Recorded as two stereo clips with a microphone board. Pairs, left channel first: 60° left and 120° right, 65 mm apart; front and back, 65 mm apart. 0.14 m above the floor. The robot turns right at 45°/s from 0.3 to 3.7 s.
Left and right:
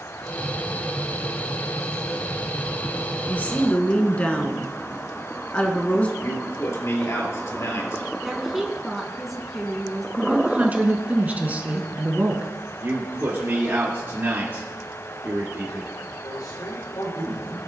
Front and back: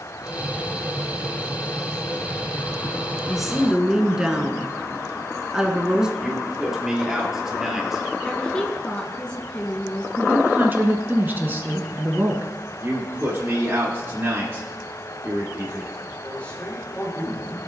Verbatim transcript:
He seemed to lean down. Out of the rose... You put me out tonight. And he thought his opinion was... The good hunter had finished his sleep and awoke. You put me out tonight, he repeated. For escape or greed,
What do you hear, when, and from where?
3.3 s a woman speaking: 90° left, 1.5 m; by 6.1 s 110° left, 1.5 m
6.2 s a man speaking: 100° left, 3 m
8.2 s a woman speaking: 35° right, 1.3 m
10.2 s a woman speaking: 160° right, 1.5 m
12.8 s a man speaking: 150° right, 2 m
16.2 s a man speaking: 70° left, 5.5 m